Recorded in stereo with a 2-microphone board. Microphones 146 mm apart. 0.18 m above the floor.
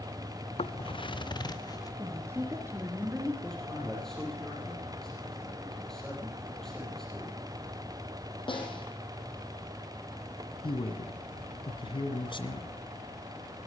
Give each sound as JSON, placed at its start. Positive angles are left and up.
{"t": 0.6, "sound": "footsteps", "side_deg": 45, "distance_m": 1.0}
{"t": 2.0, "sound": "a woman speaking", "side_deg": -20, "distance_m": 2.5}
{"t": 3.4, "sound": "a man speaking", "side_deg": 5, "distance_m": 6.0}
{"t": 8.5, "sound": "a snare drum", "side_deg": 35, "distance_m": 4.0}
{"t": 10.6, "sound": "a man speaking", "side_deg": 35, "distance_m": 1.7}